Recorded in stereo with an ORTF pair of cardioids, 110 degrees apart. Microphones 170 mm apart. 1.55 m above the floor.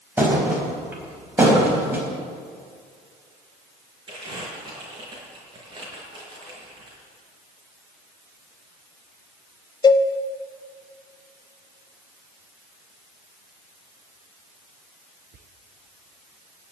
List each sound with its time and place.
0.2 s a thud: 10° right, 4 m
4.1 s crumpling: 30° right, 5.5 m
9.8 s a cowbell: 25° left, 0.7 m
15.3 s whispering: 50° right, 1.0 m